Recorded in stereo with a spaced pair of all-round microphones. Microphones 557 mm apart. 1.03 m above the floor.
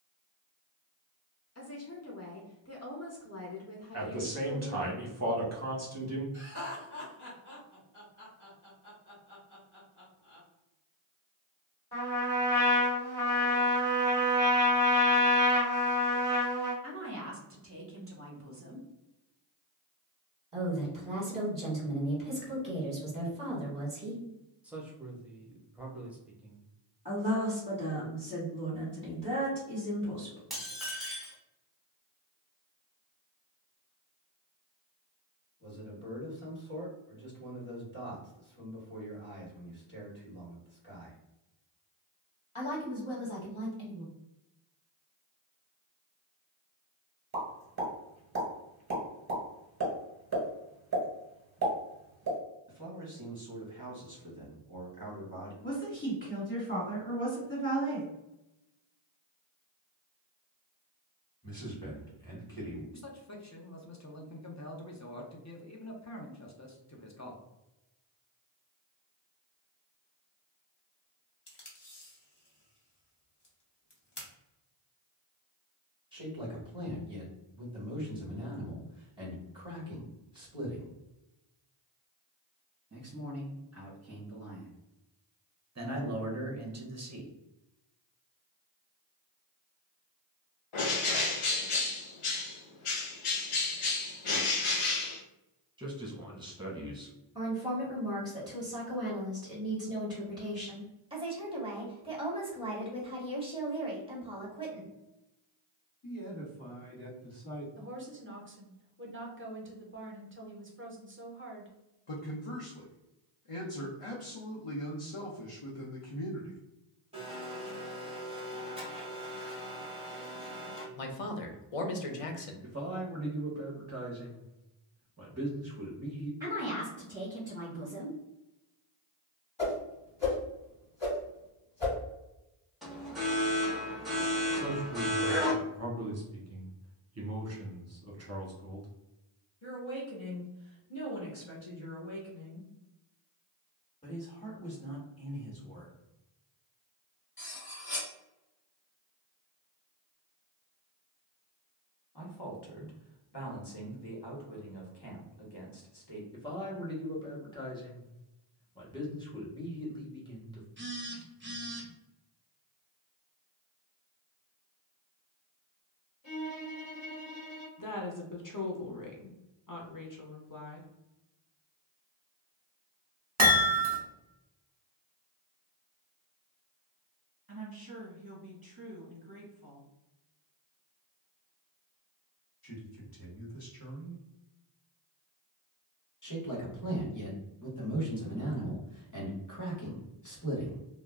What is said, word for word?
At the same time, he fought a constant im Oh, that placid old gentleman in the Episcopal gaiters was their father, was he? Alas, madame, said Lord Antony, that is impossible. I like him as well as I can like anyone. Was it he killed your father, or was it the valet? Or informant remarks that to a psychoanalyst it needs no interpretation. As they turned away, they almost collided with Hideyoshi O'Leary and Paula Quinton. If I were to give up advertising, my business would immediately... Am I asked to take him to my bosom? Properly speaking, Emotions of Charles Gould. Your awakening. No one expected your awakening. But his heart was not in his work. I faltered, balancing the outwitting of camp against state. If I were to give up advertising, my business would immediately begin to... That is a betrothal ring, Aunt Rachel replied. And I'm sure he'll be true and grateful. Shaped like a plant, yet with the motions of an animal, and cracking, splitting.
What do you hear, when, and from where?
1.6 s a woman speaking: 30° left (ahead or behind), 0.5 m
3.9 s a man speaking: 30° right (ahead or behind), 1.0 m
6.3 s laughter: 20° right (ahead or behind), 1.3 m
11.9 s a trumpet: 15° left (ahead or behind), 1.5 m
16.8 s a woman speaking: 25° right (ahead or behind), 1.0 m
20.5 s a woman speaking: 35° right (ahead or behind), 1.2 m
24.6 s a man speaking: 5° right (ahead or behind), 0.7 m
27.1 s a woman speaking: 25° left (ahead or behind), 1.5 m
30.5 s dishes clattering: centre (ahead or behind), 0.8 m
35.6 s a man speaking: 20° left (ahead or behind), 1.4 m
42.5 s a woman speaking: 55° left (ahead or behind), 1.2 m
47.3 s a pop: 40° right (ahead or behind), 1.4 m
52.7 s a man speaking: 35° right (ahead or behind), 1.4 m
55.6 s a woman speaking: 15° left (ahead or behind), 1.7 m
61.4 s a man speaking: 5° left (ahead or behind), 1.6 m
62.9 s a man speaking: 30° left (ahead or behind), 0.6 m
71.5 s tape being pulled: 45° left (ahead or behind), 0.8 m
76.1 s a man speaking: 10° right (ahead or behind), 1.3 m
82.9 s a man speaking: 30° right (ahead or behind), 0.9 m
85.8 s a man speaking: 30° right (ahead or behind), 0.7 m
90.7 s a bird: 65° left (ahead or behind), 0.6 m
95.8 s a man speaking: 10° right (ahead or behind), 0.9 m
97.3 s a woman speaking: 5° right (ahead or behind), 1.3 m
101.1 s a woman speaking: 10° right (ahead or behind), 1.3 m
106.0 s a man speaking: 25° left (ahead or behind), 1.4 m
107.8 s a woman speaking: 25° right (ahead or behind), 0.6 m
112.1 s a man speaking: 65° left (ahead or behind), 0.7 m
117.1 s a blender: 10° right (ahead or behind), 1.0 m
121.0 s a man speaking: 75° left (ahead or behind), 0.6 m
122.6 s a man speaking: 30° right (ahead or behind), 0.8 m
126.4 s a woman speaking: 5° right (ahead or behind), 0.7 m
129.6 s a whoosh: 50° left (ahead or behind), 1.3 m
132.8 s an alarm: centre (ahead or behind), 1.0 m
134.5 s a man speaking: 25° right (ahead or behind), 0.9 m
139.6 s a woman speaking: 55° left (ahead or behind), 1.2 m
144.0 s a man speaking: 10° left (ahead or behind), 1.3 m
147.4 s cutlery clinking: 40° left (ahead or behind), 1.1 m
152.2 s a man speaking: 45° left (ahead or behind), 1.0 m
156.3 s a man speaking: 10° left (ahead or behind), 0.9 m
160.8 s a phone buzzing: 20° right (ahead or behind), 0.6 m
166.2 s a violin: 40° left (ahead or behind), 1.1 m
167.8 s a woman speaking: 35° left (ahead or behind), 0.6 m
173.4 s a chime: 45° right (ahead or behind), 1.0 m
177.5 s a woman speaking: 40° right (ahead or behind), 1.4 m
182.6 s a man speaking: 40° left (ahead or behind), 1.0 m
186.2 s a man speaking: 30° left (ahead or behind), 1.2 m